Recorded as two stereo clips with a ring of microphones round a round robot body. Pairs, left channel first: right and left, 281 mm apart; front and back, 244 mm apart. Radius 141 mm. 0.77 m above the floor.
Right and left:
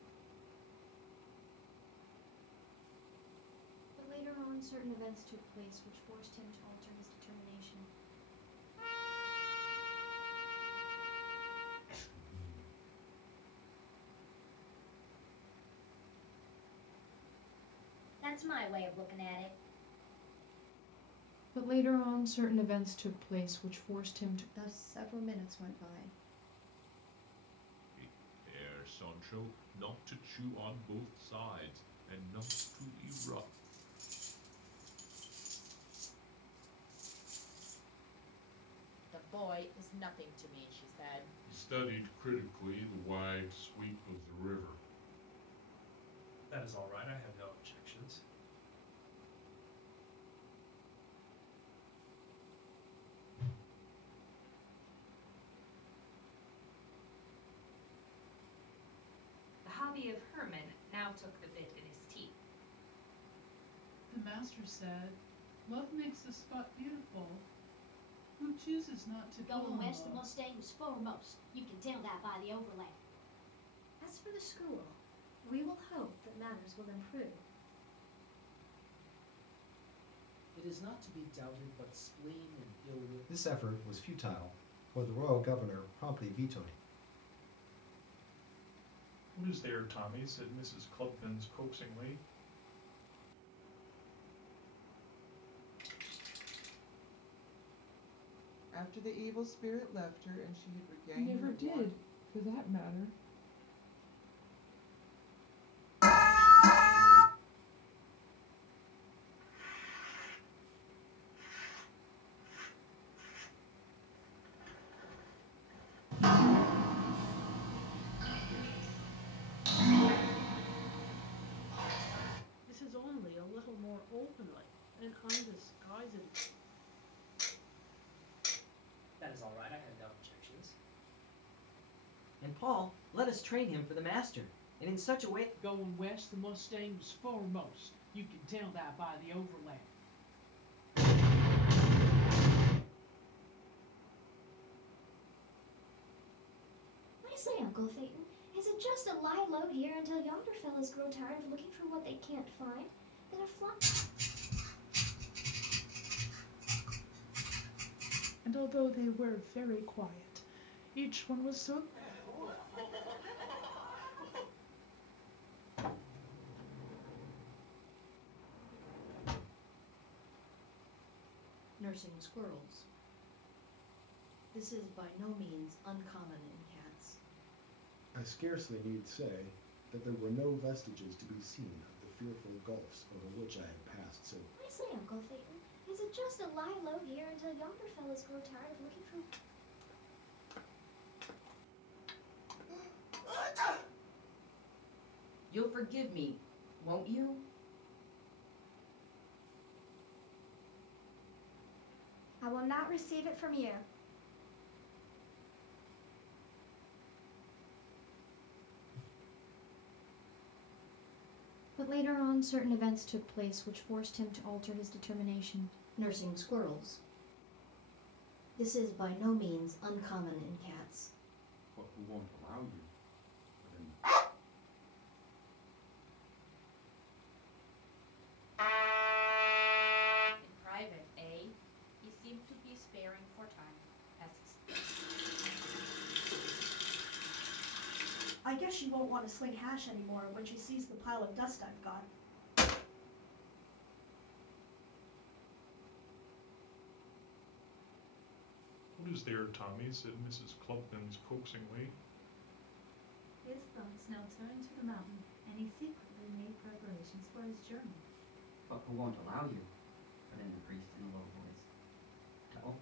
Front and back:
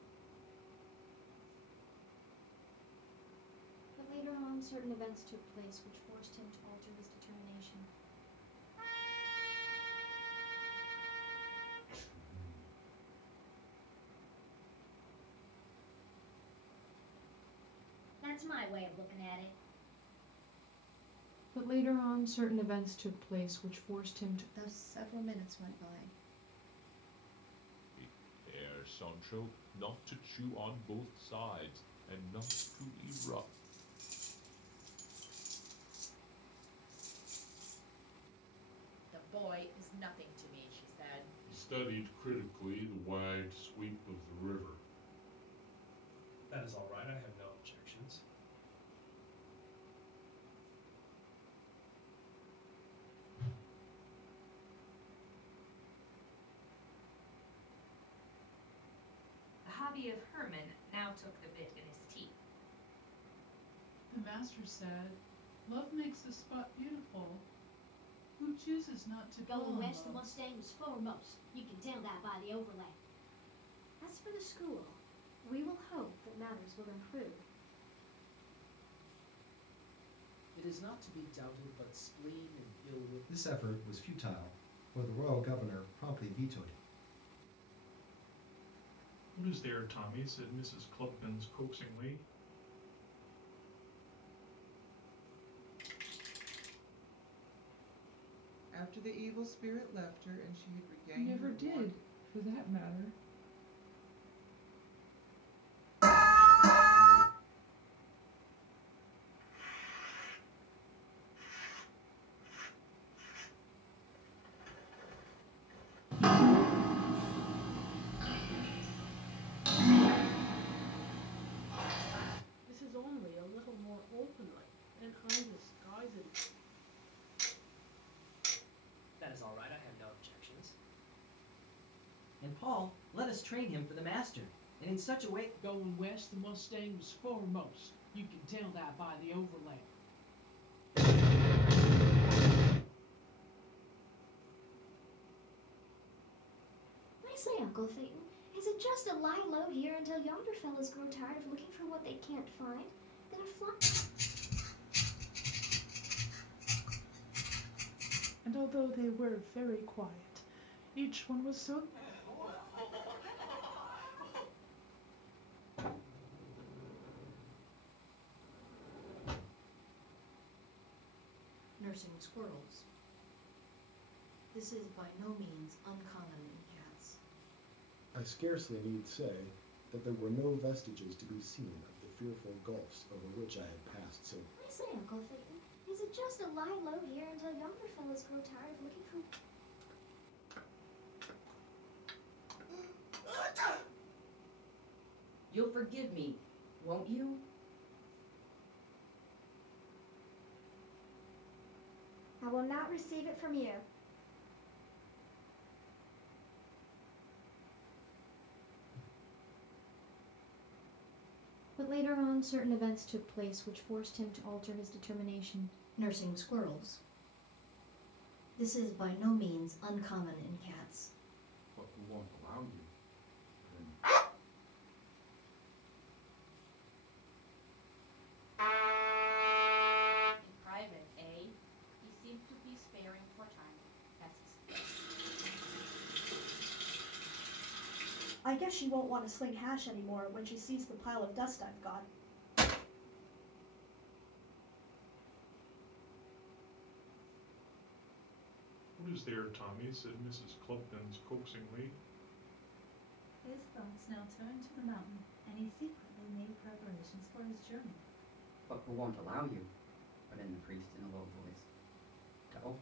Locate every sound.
4.0 s a woman speaking: 50° left, 1.4 m; by 7.9 s 165° right, 1.4 m
8.8 s a trumpet: 165° right, 0.9 m
11.9 s breathing: 120° right, 0.7 m
18.2 s a woman speaking: 110° right, 0.8 m
21.6 s a woman speaking: 80° right, 0.5 m
24.6 s a woman speaking: 175° left, 0.7 m
28.0 s a man speaking: 65° left, 0.5 m
32.4 s keys jangling: 105° left, 1.0 m
39.1 s a woman speaking: 155° right, 0.6 m
41.5 s a man speaking: 65° right, 1.3 m
46.5 s a man speaking: 55° right, 1.7 m
53.4 s a whoosh: 10° left, 2.0 m
59.6 s a woman speaking: 10° left, 2.0 m
64.1 s a woman speaking: 35° left, 1.7 m
69.4 s a woman speaking: 40° right, 1.1 m
74.0 s a woman speaking: 80° right, 1.0 m
80.5 s a man speaking: 25° left, 1.4 m
83.3 s a man speaking: 35° right, 0.8 m
89.4 s a man speaking: 15° right, 1.6 m
95.8 s a rattle: 15° left, 2 m
98.7 s a woman speaking: 160° right, 0.5 m
101.2 s a woman speaking: 165° right, 0.6 m
106.0 s an alarm: 135° right, 0.7 m
109.4 s tearing paper: 5° left, 1.6 m
116.1 s dripping: 95° left, 0.7 m
122.7 s a woman speaking: 130° right, 0.6 m
125.3 s ticking: 165° right, 0.7 m
129.2 s a man speaking: 15° left, 1.3 m
132.4 s a man speaking: 50° right, 0.8 m
135.6 s a woman speaking: 15° left, 0.8 m
140.9 s an explosion: 105° left, 1.4 m
147.2 s a woman speaking: 40° left, 1.1 m
153.8 s writing: 45° left, 0.6 m
158.4 s a woman speaking: 95° right, 0.6 m
161.9 s laughter: 10° left, 1.5 m
165.8 s a sliding door: 75° right, 0.7 m
171.8 s a woman speaking: 175° left, 0.9 m
178.1 s a man speaking: 130° left, 0.7 m
184.6 s a woman speaking: straight ahead, 1.0 m
189.3 s chopping: 150° right, 0.7 m
192.7 s a sneeze: 155° left, 0.9 m
195.5 s a woman speaking: 110° right, 1.0 m
202.4 s a woman speaking: 75° right, 0.8 m
208.9 s a whoosh: 50° left, 1.2 m
211.8 s a woman speaking: 100° right, 0.5 m
216.0 s a woman speaking: 15° right, 1.1 m
221.8 s a man speaking: 175° right, 0.9 m
224.0 s a zipper: 15° left, 1.1 m
228.6 s a trumpet: 60° right, 1.3 m
230.4 s a woman speaking: 105° right, 1.0 m
234.7 s a running tap: 115° right, 0.9 m
238.4 s a woman speaking: 100° left, 1.2 m
242.6 s a gunshot: 125° right, 1.0 m
249.0 s a man speaking: 95° right, 0.9 m
253.4 s a woman speaking: 40° left, 1.5 m
258.7 s a man speaking: 110° left, 1.4 m